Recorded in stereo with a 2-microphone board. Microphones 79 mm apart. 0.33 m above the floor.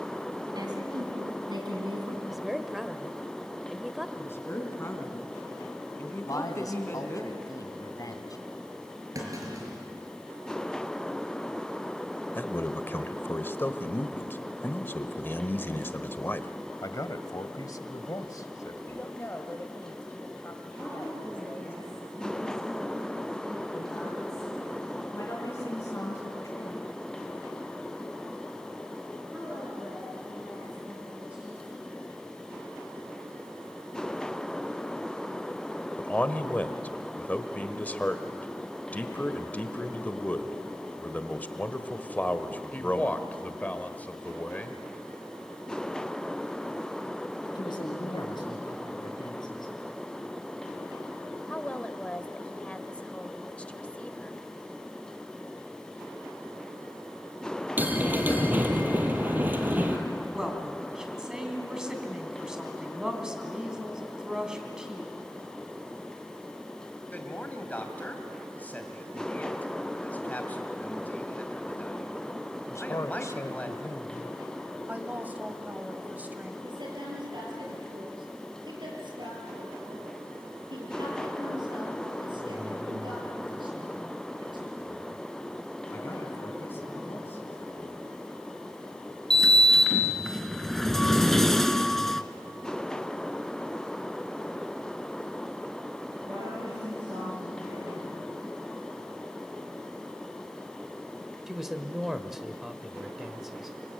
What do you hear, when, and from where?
0.6 s a woman speaking: 65° right (ahead or behind), 3 m; by 2.1 s 70° right (ahead or behind), 4 m
2.2 s a woman speaking: 5° right (ahead or behind), 1.0 m
4.2 s a woman speaking: 35° left (ahead or behind), 2.5 m
6.2 s a man speaking: 55° left (ahead or behind), 2.5 m
9.2 s a clunk: 45° right (ahead or behind), 5 m
12.3 s a man speaking: 30° left (ahead or behind), 1.0 m
16.8 s a man speaking: 50° left (ahead or behind), 1.3 m
18.8 s a woman speaking: 30° left (ahead or behind), 1.3 m
20.8 s a woman speaking: 5° left (ahead or behind), 6.5 m
25.1 s a woman speaking: 35° left (ahead or behind), 4.5 m
29.3 s a woman speaking: 15° right (ahead or behind), 6 m
36.0 s a man speaking: 20° left (ahead or behind), 1.2 m
42.7 s a man speaking: 20° left (ahead or behind), 1.4 m
47.5 s a man speaking: 75° left (ahead or behind), 4 m
51.5 s a woman speaking: 15° left (ahead or behind), 0.9 m
57.8 s a bell: 25° right (ahead or behind), 2 m
60.3 s a woman speaking: 10° right (ahead or behind), 3 m
67.1 s a man speaking: 20° left (ahead or behind), 2.5 m
72.7 s a man speaking: 45° left (ahead or behind), 1.1 m
74.9 s a woman speaking: 20° right (ahead or behind), 1.8 m
76.6 s a woman speaking: 80° right, 6.5 m
82.3 s a man speaking: 80° right, 7.5 m
85.9 s a man speaking: 30° left (ahead or behind), 3 m
89.3 s a sliding door: 5° left (ahead or behind), 0.7 m
96.2 s a woman speaking: 50° right (ahead or behind), 10 m
101.5 s a man speaking: 5° right (ahead or behind), 1.1 m